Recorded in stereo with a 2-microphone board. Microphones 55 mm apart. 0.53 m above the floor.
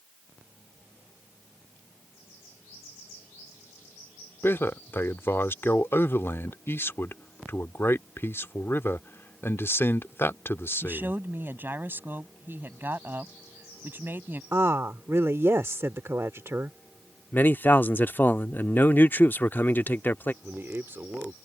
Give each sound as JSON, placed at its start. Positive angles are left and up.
{"t": 4.4, "sound": "a man speaking", "side_deg": 45}
{"t": 10.8, "sound": "a woman speaking", "side_deg": -40}
{"t": 14.5, "sound": "a woman speaking", "side_deg": -55}
{"t": 17.3, "sound": "a man speaking", "side_deg": 40}
{"t": 20.4, "sound": "a man speaking", "side_deg": -45}